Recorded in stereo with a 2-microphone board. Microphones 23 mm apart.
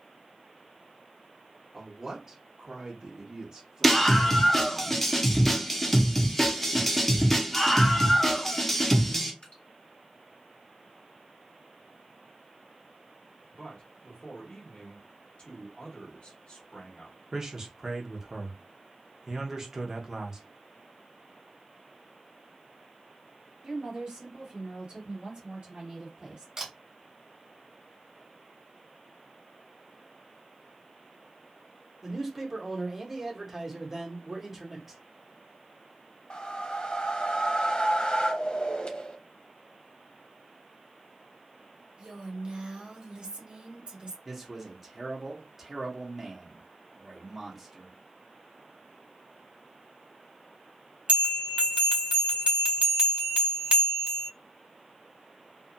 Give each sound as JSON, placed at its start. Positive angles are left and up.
{"t": 1.7, "sound": "a woman speaking", "side_deg": -15, "distance_m": 1.1}
{"t": 3.8, "sound": "a scream", "side_deg": 10, "distance_m": 0.9}
{"t": 9.4, "sound": "dripping", "side_deg": 50, "distance_m": 1.8}
{"t": 13.5, "sound": "a man speaking", "side_deg": 50, "distance_m": 1.2}
{"t": 17.3, "sound": "a man speaking", "side_deg": -25, "distance_m": 0.8}
{"t": 23.6, "sound": "a woman speaking", "side_deg": -40, "distance_m": 1.6}
{"t": 26.6, "sound": "a camera shutter", "side_deg": -30, "distance_m": 1.3}
{"t": 32.0, "sound": "a man speaking", "side_deg": -15, "distance_m": 1.1}
{"t": 36.3, "sound": "a whoosh", "side_deg": 45, "distance_m": 0.6}
{"t": 42.0, "sound": "a woman speaking", "side_deg": -50, "distance_m": 1.1}
{"t": 44.2, "sound": "a man speaking", "side_deg": -10, "distance_m": 0.9}
{"t": 51.1, "sound": "a bell", "side_deg": -65, "distance_m": 0.8}